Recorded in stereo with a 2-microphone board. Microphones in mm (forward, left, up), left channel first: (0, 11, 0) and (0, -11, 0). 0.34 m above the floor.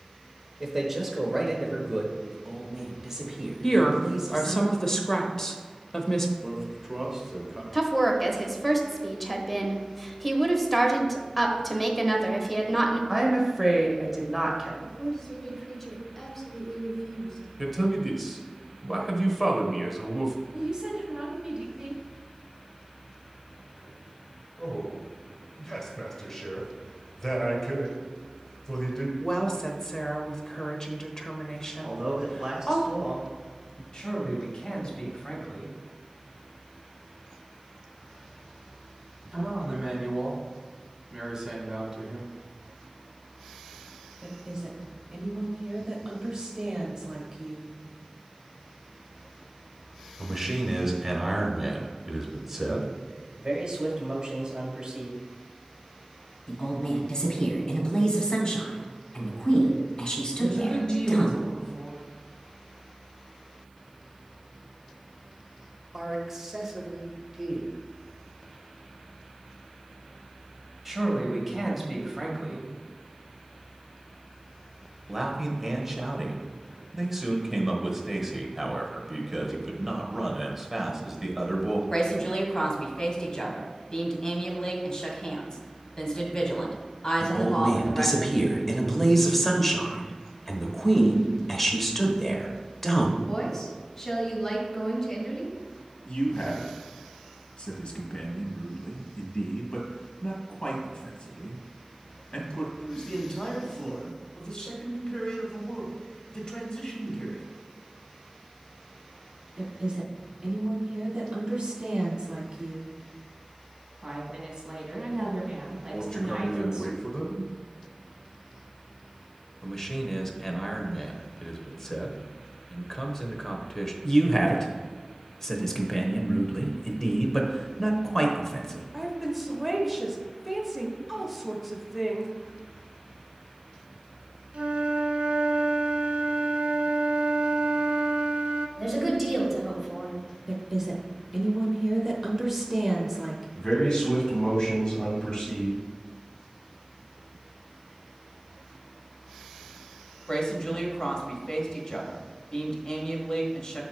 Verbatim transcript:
If they just go right into her good, old maid disappeared. Here are some of the scraps of Miss Trust. Tough work as his first speech had been. He would have started up to make another if he had not... I am afraid I did not count. Now tell me this. Why have you followed me as a wolf? You said it wrong immediately. Oh, yes, Master Sheriff. That I could. Well, you did. Well said, Sarah, with courage and determination. Although it lasts oh. long, surely we can speak frankly. Come on, Emmanuel. Mary sang out to him. But is there anyone here that understands like you? A machine is an Iron Man, it has been said. Very swift motions unperceived. The old maid disappeared in a blaze of sunshine, and the queen, as she stood there, dumb. Are excessively eager. Surely we can speak frankly. Laughing and shouting. They soon came up with Stacy, however, because he could not run as fast as the other wolf. Bryce and Julia Crosby faced each other, beamed amiably, and shook hands. Then stood vigilant, eyes on the wall. The old man disappeared in a blaze of sunshine, and the queen, as she stood there, dumb. Boys, shall you like going tenderly? You have, said his companion rudely, indeed, but not quite offensively, and put the entire floor of the second period of the world, the transition period. Is there anyone here that understands like you? Five minutes later, another man placed a knife and wait for them. A machine is an Iron Man, it has been said, and comes into competition. You have it, said his companion rudely, indeed, but not quite offensive. I have been so anxious, fancying all sorts of things. There's a good deal to hope for. There isn't anyone here that understands like very swift motions unperceived. Bryce and Julia Crosby faced each other, beamed amiably, and shook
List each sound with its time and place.
0.6 s a man speaking: 5° right (ahead or behind), 0.9 m
2.3 s a woman speaking: 15° right (ahead or behind), 1.0 m
3.6 s a woman speaking: 25° left (ahead or behind), 0.9 m
6.4 s a man speaking: 20° right (ahead or behind), 1.2 m
7.7 s a woman speaking: 5° left (ahead or behind), 1.0 m
13.1 s a woman speaking: 10° right (ahead or behind), 1.5 m
14.8 s a woman speaking: 15° left (ahead or behind), 1.6 m
17.6 s a man speaking: centre (ahead or behind), 1.1 m
20.5 s a woman speaking: 35° right (ahead or behind), 2.5 m
24.6 s a man speaking: 20° left (ahead or behind), 1.9 m
29.2 s a woman speaking: 30° left (ahead or behind), 1.0 m
31.8 s a man speaking: 35° right (ahead or behind), 1.0 m
33.9 s a man speaking: 45° left (ahead or behind), 2 m
39.3 s a man speaking: 30° right (ahead or behind), 2.5 m
44.2 s a woman speaking: 35° right (ahead or behind), 1.6 m
50.2 s a man speaking: 10° right (ahead or behind), 1.0 m
53.4 s a man speaking: 40° right (ahead or behind), 1.4 m
56.5 s a woman speaking: 50° left (ahead or behind), 2 m
60.4 s a woman speaking: 40° left (ahead or behind), 1.8 m
65.9 s a man speaking: 20° right (ahead or behind), 1.2 m
70.8 s a man speaking: 10° right (ahead or behind), 1.8 m
75.1 s a man speaking: 15° right (ahead or behind), 1.2 m
81.9 s a woman speaking: 35° left (ahead or behind), 1.7 m
87.2 s a woman speaking: 10° left (ahead or behind), 1.1 m
93.3 s a woman speaking: 20° left (ahead or behind), 2 m
96.0 s a man speaking: 65° left (ahead or behind), 1.8 m
102.8 s a man speaking: 40° left (ahead or behind), 2 m
109.6 s a woman speaking: 60° right (ahead or behind), 2.5 m
114.0 s a woman speaking: 40° right (ahead or behind), 2 m
115.9 s a man speaking: 35° left (ahead or behind), 1.1 m
119.6 s a man speaking: 15° left (ahead or behind), 0.9 m
124.0 s a man speaking: 20° left (ahead or behind), 1.0 m
128.9 s a woman speaking: centre (ahead or behind), 1.0 m
134.5 s a flute: 75° right (ahead or behind), 0.5 m
138.8 s a woman speaking: 10° right (ahead or behind), 2.0 m
140.5 s a woman speaking: 15° right (ahead or behind), 0.9 m
143.6 s a man speaking: 40° left (ahead or behind), 2 m
150.3 s a woman speaking: 40° left (ahead or behind), 1.4 m